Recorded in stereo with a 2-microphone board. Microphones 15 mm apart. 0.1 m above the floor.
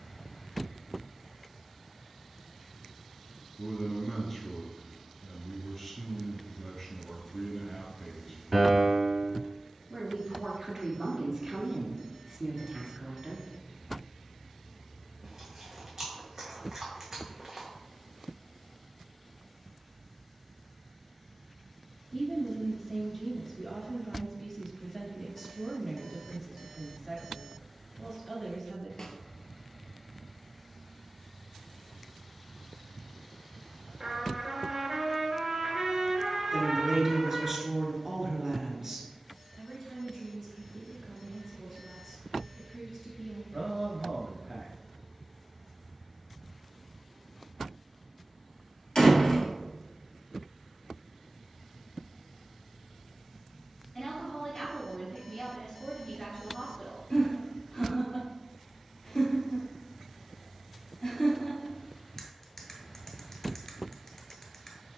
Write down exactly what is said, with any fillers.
It was an immense work, and we were soon in possession of our three and a half acres. Where do we poor country bumpkins come in? Sneered the tax collector. Even within the same genus, we often find species presenting extraordinary differences between the sexes, whilst others have the Then Brady was restored of all her lands. Every time a dream is completely comprehensible to us, it proves to be only wrong home, pack. An alcoholic apple woman picked me up and escorted me back to the hospital.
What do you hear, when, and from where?
3.6 s a man speaking: 25° left (ahead or behind), 1.2 m
8.5 s a piano: 10° left (ahead or behind), 1.0 m
9.9 s a woman speaking: 15° right (ahead or behind), 1.3 m
15.2 s chewing: 15° right (ahead or behind), 1.5 m
22.1 s a woman speaking: 20° left (ahead or behind), 1.4 m
29.0 s a snare drum: 40° left (ahead or behind), 0.5 m
34.0 s a trumpet: 25° right (ahead or behind), 1.2 m
36.5 s a woman speaking: 20° right (ahead or behind), 1.1 m
39.6 s a woman speaking: 15° left (ahead or behind), 1.3 m
43.5 s a man speaking: 10° left (ahead or behind), 1.3 m
49.0 s a door slam: 55° left (ahead or behind), 1.8 m
54.0 s a woman speaking: 25° left (ahead or behind), 1.3 m
57.1 s laughter: 55° left (ahead or behind), 1.7 m
62.2 s cutlery clinking: 30° left (ahead or behind), 0.9 m